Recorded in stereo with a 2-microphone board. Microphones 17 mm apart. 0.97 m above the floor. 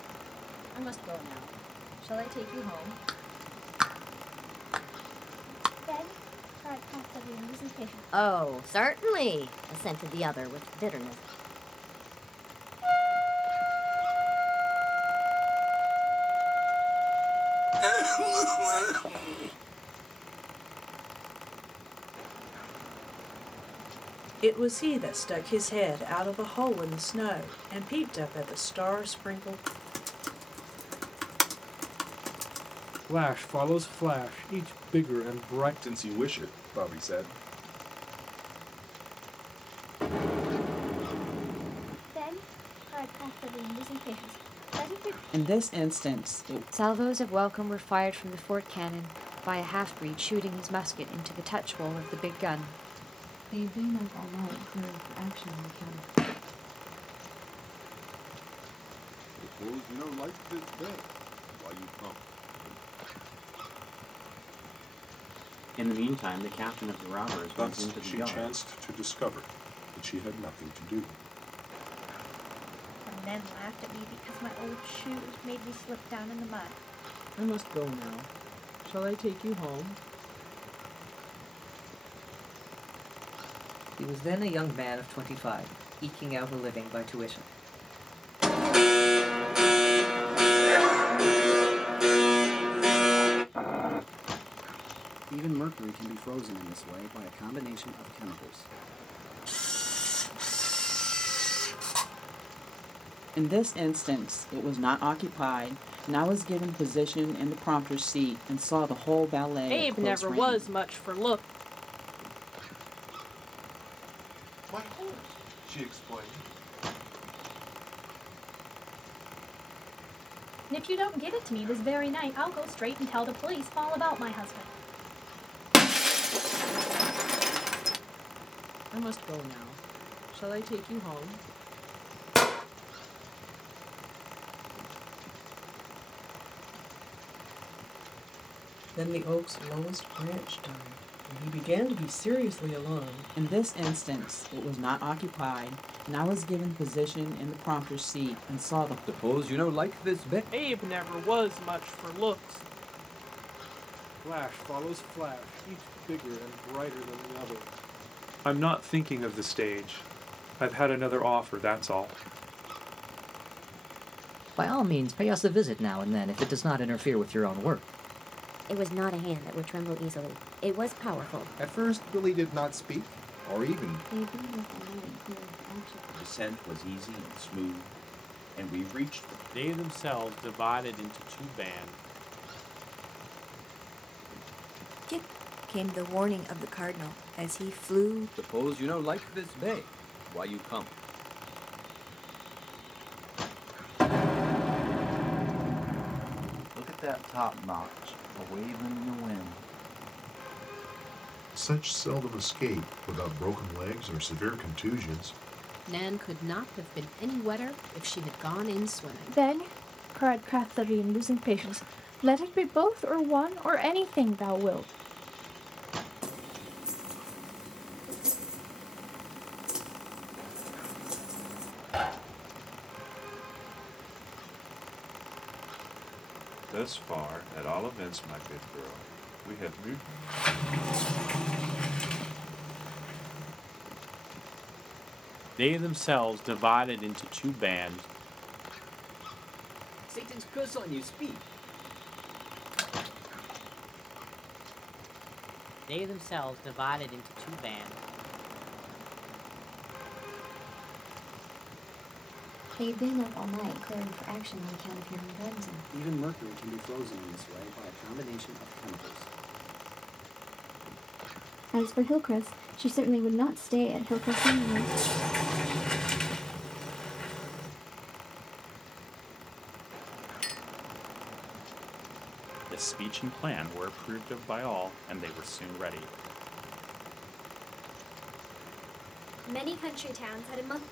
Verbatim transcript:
I must go now. Shall I take you home? Dad, try comfortably and listen patiently. Oh, certainly, assented the other with bitterness. It was he that stuck his head out of a hole in the snow and peeped up at the star-sprinkled. Flash follows flash, each bigger and bright. Since you wish it, Bobby said. Then, cried comfortably and losing patience. In this instance, it... salvos of welcome were fired from the fort cannon by a half-breed shooting his musket into the touch hole of the big gun. They had been up all night preparing for action on the counter. Suppose you don't like this bed while you come. In the meantime, the captain of the robbers went into the she yard. Chanced to discover that she had nothing to do. The men laughed at me because my old shoes made me slip down in the mud. I must go now. Shall I take you home? He was then a young man of twenty-five, eking out a living by tuition. Even mercury can be frozen in this way by a combination of chemicals. In this instance, it was not occupied, and I was given position in the prompter's seat and saw the whole ballet. Abe never range. was much for look. My horse, she explained. And if you don't give it to me this very night, I'll go straight and tell the police all about my husband. I must go now. Shall I take you home? Then the oak's lowest branch died, and he began to be seriously alarmed. In this instance, it was not occupied, and I was given position in the prompter's seat and saw the... Suppose you don't like this bit. Abe never was much for looks. Flash follows flash, each bigger and brighter than the other. I'm not thinking of the stage. I've had another offer, that's all. By all means, pay us a visit now and then if it does not interfere with your own work. It was not a hand that would tremble easily. It was powerful. At first, Billy did not speak, or even. The descent was easy and smooth, and we reached them. They themselves divided into two bands. Get came the warning of the cardinal as he flew. Suppose you don't like this bay while you come. Look at that top notch, a waving in the wind. Such seldom escape without broken legs or severe contusions. Nan could not have been any wetter if she had gone in swimming. Then, cried Catherine, losing patience, let it be both or one or anything thou wilt. Thus far, at all events, my good girl, we have moved. They themselves divided into two bands. Satan's curse on you, speak. They themselves divided into two bands. They've been up all night clearing for action on account of hearing guns. Even mercury can be frozen in this way by a combination of chemicals. As for Hillcrest, she certainly would not stay at Hillcrest anyway. The speech and plan were approved of by all, and they were soon ready. Many country towns had a month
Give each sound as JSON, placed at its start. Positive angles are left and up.
{"t": 0.7, "sound": "a woman speaking", "side_deg": -30, "distance_m": 1.0}
{"t": 3.1, "sound": "a clap", "side_deg": -65, "distance_m": 0.7}
{"t": 5.8, "sound": "a woman speaking", "side_deg": 30, "distance_m": 1.2}
{"t": 8.1, "sound": "a woman speaking", "side_deg": 50, "distance_m": 0.6}
{"t": 12.8, "sound": "a trumpet", "side_deg": -20, "distance_m": 2.5}
{"t": 17.8, "sound": "a cough", "side_deg": -25, "distance_m": 1.1}
{"t": 24.4, "sound": "a woman speaking", "side_deg": 10, "distance_m": 1.3}
{"t": 29.7, "sound": "typing on a keyboard", "side_deg": 5, "distance_m": 1.0}
{"t": 33.1, "sound": "a man speaking", "side_deg": 5, "distance_m": 0.6}
{"t": 35.8, "sound": "a man speaking", "side_deg": -60, "distance_m": 1.6}
{"t": 40.0, "sound": "an explosion", "side_deg": -15, "distance_m": 0.9}
{"t": 42.1, "sound": "a woman speaking", "side_deg": -40, "distance_m": 0.8}
{"t": 45.3, "sound": "a woman speaking", "side_deg": -45, "distance_m": 0.9}
{"t": 46.7, "sound": "a woman speaking", "side_deg": -50, "distance_m": 0.6}
{"t": 53.5, "sound": "a woman speaking", "side_deg": 65, "distance_m": 1.7}
{"t": 56.2, "sound": "a gunshot", "side_deg": 35, "distance_m": 0.6}
{"t": 59.4, "sound": "a man speaking", "side_deg": 15, "distance_m": 0.9}
{"t": 65.8, "sound": "a man speaking", "side_deg": 45, "distance_m": 1.3}
{"t": 67.6, "sound": "a man speaking", "side_deg": 35, "distance_m": 1.7}
{"t": 73.1, "sound": "a woman speaking", "side_deg": 70, "distance_m": 1.2}
{"t": 77.4, "sound": "a woman speaking", "side_deg": -65, "distance_m": 0.7}
{"t": 84.0, "sound": "a man speaking", "side_deg": 25, "distance_m": 1.2}
{"t": 88.4, "sound": "an alarm", "side_deg": -35, "distance_m": 1.2}
{"t": 93.5, "sound": "boiling", "side_deg": 70, "distance_m": 1.1}
{"t": 95.3, "sound": "a man speaking", "side_deg": -40, "distance_m": 0.7}
{"t": 99.5, "sound": "a camera shutter", "side_deg": 60, "distance_m": 1.7}
{"t": 103.4, "sound": "a woman speaking", "side_deg": -75, "distance_m": 0.8}
{"t": 109.7, "sound": "a woman speaking", "side_deg": 65, "distance_m": 0.6}
{"t": 114.7, "sound": "a man speaking", "side_deg": -65, "distance_m": 2.0}
{"t": 120.7, "sound": "a woman speaking", "side_deg": 50, "distance_m": 1.3}
{"t": 125.7, "sound": "breaking glass", "side_deg": -25, "distance_m": 0.7}
{"t": 128.9, "sound": "a woman speaking", "side_deg": 15, "distance_m": 0.8}
{"t": 132.3, "sound": "an explosion", "side_deg": 0, "distance_m": 1.2}
{"t": 139.0, "sound": "a woman speaking", "side_deg": 0, "distance_m": 1.5}
{"t": 143.4, "sound": "a woman speaking", "side_deg": -40, "distance_m": 0.8}
{"t": 149.1, "sound": "a man speaking", "side_deg": -30, "distance_m": 0.7}
{"t": 150.5, "sound": "a woman speaking", "side_deg": -60, "distance_m": 0.7}
{"t": 154.2, "sound": "a man speaking", "side_deg": 10, "distance_m": 1.1}
{"t": 158.4, "sound": "a man speaking", "side_deg": -30, "distance_m": 0.8}
{"t": 164.6, "sound": "a man speaking", "side_deg": -45, "distance_m": 0.6}
{"t": 168.7, "sound": "a woman speaking", "side_deg": 45, "distance_m": 0.5}
{"t": 171.6, "sound": "a man speaking", "side_deg": -15, "distance_m": 0.8}
{"t": 174.1, "sound": "a woman speaking", "side_deg": 50, "distance_m": 1.4}
{"t": 176.1, "sound": "a man speaking", "side_deg": 45, "distance_m": 1.9}
{"t": 179.5, "sound": "a man speaking", "side_deg": 20, "distance_m": 0.5}
{"t": 185.1, "sound": "a woman speaking", "side_deg": 10, "distance_m": 0.6}
{"t": 188.4, "sound": "a man speaking", "side_deg": 15, "distance_m": 0.7}
{"t": 194.0, "sound": "an explosion", "side_deg": 15, "distance_m": 1.5}
{"t": 196.8, "sound": "a man speaking", "side_deg": -50, "distance_m": 1.1}
{"t": 201.6, "sound": "a man speaking", "side_deg": -15, "distance_m": 2.0}
{"t": 205.9, "sound": "a woman speaking", "side_deg": 10, "distance_m": 0.6}
{"t": 209.3, "sound": "a woman speaking", "side_deg": -45, "distance_m": 0.6}
{"t": 216.2, "sound": "keys jangling", "side_deg": -50, "distance_m": 0.8}
{"t": 221.9, "sound": "knocking", "side_deg": -20, "distance_m": 2.0}
{"t": 226.7, "sound": "a man speaking", "side_deg": -20, "distance_m": 1.6}
{"t": 230.1, "sound": "a sliding door", "side_deg": 65, "distance_m": 0.6}
{"t": 235.6, "sound": "a man speaking", "side_deg": -40, "distance_m": 0.5}
{"t": 240.1, "sound": "a man speaking", "side_deg": 60, "distance_m": 1.8}
{"t": 242.7, "sound": "a splash", "side_deg": -45, "distance_m": 1.3}
{"t": 245.9, "sound": "a man speaking", "side_deg": 65, "distance_m": 0.6}
{"t": 252.8, "sound": "a woman speaking", "side_deg": 0, "distance_m": 1.5}
{"t": 255.9, "sound": "a man speaking", "side_deg": 40, "distance_m": 1.8}
{"t": 261.7, "sound": "a woman speaking", "side_deg": 20, "distance_m": 0.7}
{"t": 264.1, "sound": "a sliding door", "side_deg": 40, "distance_m": 0.9}
{"t": 270.4, "sound": "a clink", "side_deg": 75, "distance_m": 1.6}
{"t": 272.7, "sound": "a man speaking", "side_deg": -5, "distance_m": 0.5}
{"t": 279.5, "sound": "a woman speaking", "side_deg": 15, "distance_m": 1.4}